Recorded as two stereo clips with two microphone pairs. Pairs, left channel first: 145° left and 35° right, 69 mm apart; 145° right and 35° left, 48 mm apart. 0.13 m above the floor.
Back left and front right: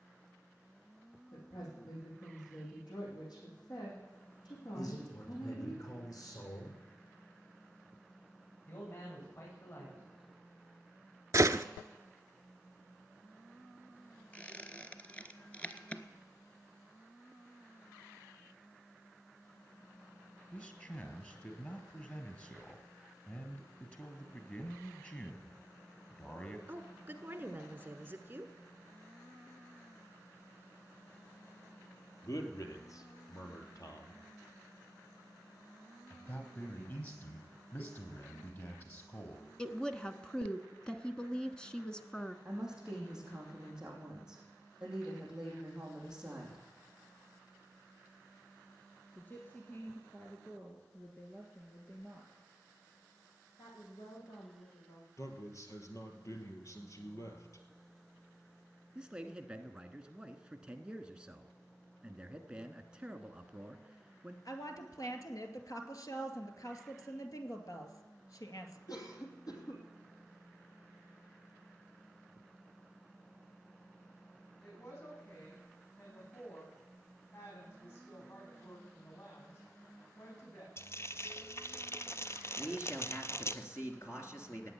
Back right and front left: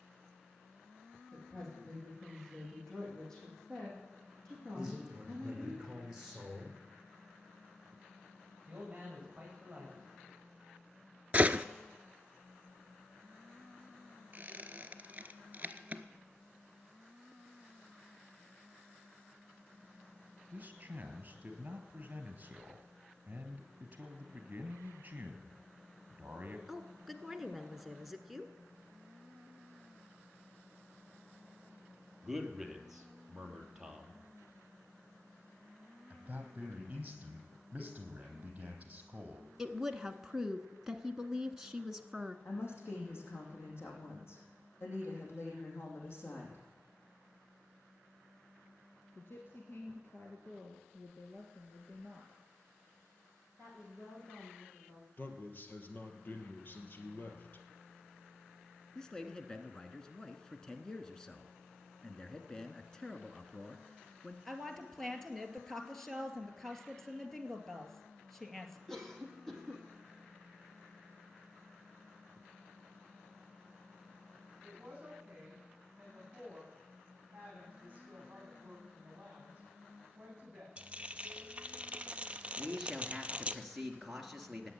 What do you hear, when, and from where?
1.3 s a woman speaking: 135° left, 7 m
4.8 s a man speaking: 110° left, 6.5 m
8.7 s a man speaking: 105° left, 9.5 m
11.3 s a gunshot: 15° right, 0.6 m
14.3 s a squeak: 80° left, 1.0 m
20.5 s a man speaking: 85° left, 2.5 m
26.7 s a woman speaking: 50° right, 1.2 m
32.2 s a man speaking: 120° left, 2.5 m
36.1 s a man speaking: 95° left, 4 m
39.6 s a woman speaking: 90° left, 1.0 m
42.5 s a woman speaking: 115° right, 4.5 m
49.1 s a woman speaking: 165° right, 2 m
53.6 s a woman speaking: 155° left, 6.5 m
55.2 s a man speaking: 175° left, 2.5 m
59.0 s a man speaking: 90° right, 1.1 m
64.5 s a woman speaking: 130° left, 2 m
68.9 s a cough: 130° left, 4 m
74.6 s a woman speaking: 100° left, 8 m
80.8 s frying: 95° left, 0.7 m
82.6 s a man speaking: 120° left, 2.5 m